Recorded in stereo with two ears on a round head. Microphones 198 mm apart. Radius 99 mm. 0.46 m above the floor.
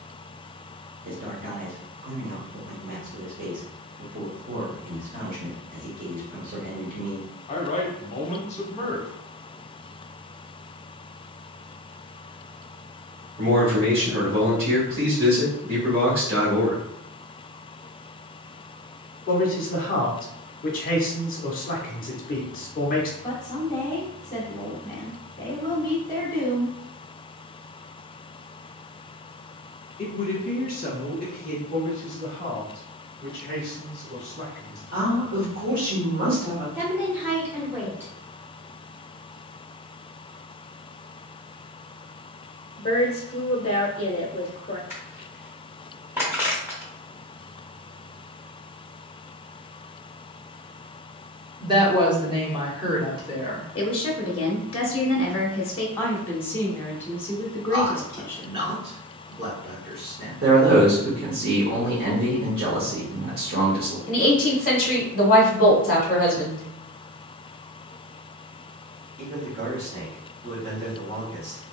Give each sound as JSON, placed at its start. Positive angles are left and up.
{"t": 1.1, "sound": "a man speaking", "side_deg": -35, "distance_m": 1.2}
{"t": 7.5, "sound": "a man speaking", "side_deg": 30, "distance_m": 0.9}
{"t": 13.4, "sound": "a man speaking", "side_deg": -40, "distance_m": 1.7}
{"t": 19.3, "sound": "a man speaking", "side_deg": 40, "distance_m": 1.0}
{"t": 23.2, "sound": "a woman speaking", "side_deg": 15, "distance_m": 1.1}
{"t": 30.0, "sound": "a woman speaking", "side_deg": 20, "distance_m": 1.1}
{"t": 31.7, "sound": "a man speaking", "side_deg": 15, "distance_m": 1.3}
{"t": 34.9, "sound": "a woman speaking", "side_deg": -40, "distance_m": 1.4}
{"t": 36.8, "sound": "a woman speaking", "side_deg": -10, "distance_m": 0.9}
{"t": 42.8, "sound": "a woman speaking", "side_deg": 25, "distance_m": 0.9}
{"t": 44.9, "sound": "crushing", "side_deg": -10, "distance_m": 1.0}
{"t": 51.6, "sound": "a woman speaking", "side_deg": -20, "distance_m": 1.0}
{"t": 53.8, "sound": "a woman speaking", "side_deg": 25, "distance_m": 0.8}
{"t": 56.0, "sound": "a woman speaking", "side_deg": 10, "distance_m": 0.7}
{"t": 57.7, "sound": "a man speaking", "side_deg": -25, "distance_m": 0.9}
{"t": 60.4, "sound": "a man speaking", "side_deg": -45, "distance_m": 1.0}
{"t": 64.1, "sound": "a woman speaking", "side_deg": 35, "distance_m": 1.1}
{"t": 69.2, "sound": "a man speaking", "side_deg": -45, "distance_m": 1.7}